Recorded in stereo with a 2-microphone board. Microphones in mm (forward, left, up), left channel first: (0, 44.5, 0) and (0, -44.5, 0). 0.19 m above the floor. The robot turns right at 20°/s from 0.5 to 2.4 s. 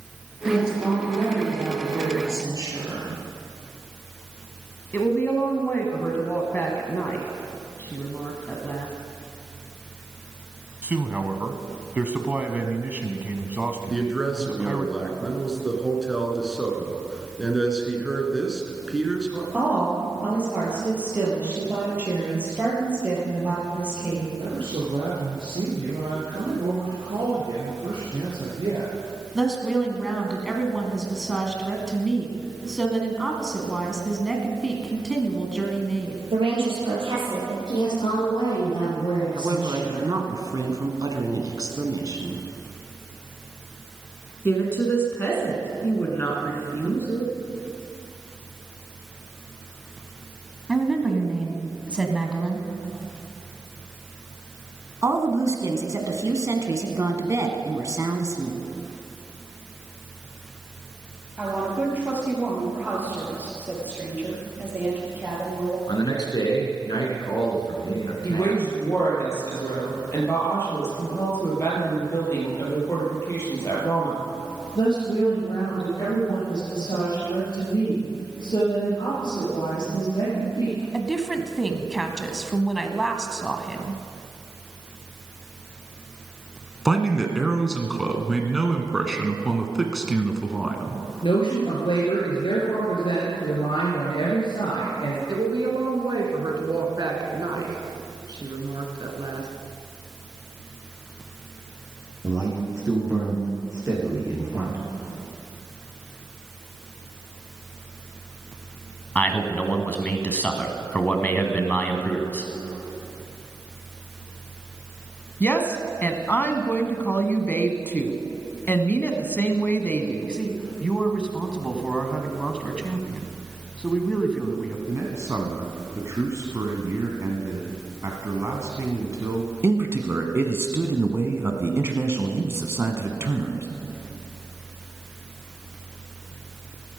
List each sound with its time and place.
0.5 s a woman speaking: 175° right, 3.5 m; by 3.1 s 135° right, 3.5 m
4.9 s a woman speaking: 20° left (ahead or behind), 1.3 m
10.8 s a man speaking: 20° right (ahead or behind), 1.2 m
13.9 s a man speaking: centre (ahead or behind), 2 m
19.5 s a woman speaking: 20° right (ahead or behind), 5.5 m
24.4 s a man speaking: 70° right (ahead or behind), 3.5 m
29.4 s a woman speaking: centre (ahead or behind), 1.9 m
36.3 s a woman speaking: 70° right (ahead or behind), 4.5 m
37.7 s a woman speaking: 60° left (ahead or behind), 5.5 m
39.4 s a woman speaking: 45° right (ahead or behind), 1.6 m
44.5 s a woman speaking: 25° left (ahead or behind), 2.5 m
50.7 s a woman speaking: 10° right (ahead or behind), 1.4 m
55.0 s a woman speaking: 35° right (ahead or behind), 1.4 m
61.4 s a woman speaking: 20° right (ahead or behind), 4.5 m
65.9 s a man speaking: 55° left (ahead or behind), 2.5 m
68.2 s a woman speaking: 25° left (ahead or behind), 5 m
74.8 s a woman speaking: 55° left (ahead or behind), 6 m
80.9 s a woman speaking: centre (ahead or behind), 1.0 m
86.8 s a man speaking: 5° right (ahead or behind), 1.5 m
91.2 s a man speaking: 70° left (ahead or behind), 3 m
95.3 s a woman speaking: 55° right (ahead or behind), 2.5 m
102.2 s a man speaking: 35° right (ahead or behind), 3.5 m
109.2 s a man speaking: 20° left (ahead or behind), 1.3 m
115.4 s a woman speaking: 20° left (ahead or behind), 1.2 m
120.3 s a man speaking: 10° left (ahead or behind), 1.3 m
124.9 s a man speaking: 35° right (ahead or behind), 1.7 m
129.6 s a man speaking: 30° right (ahead or behind), 1.3 m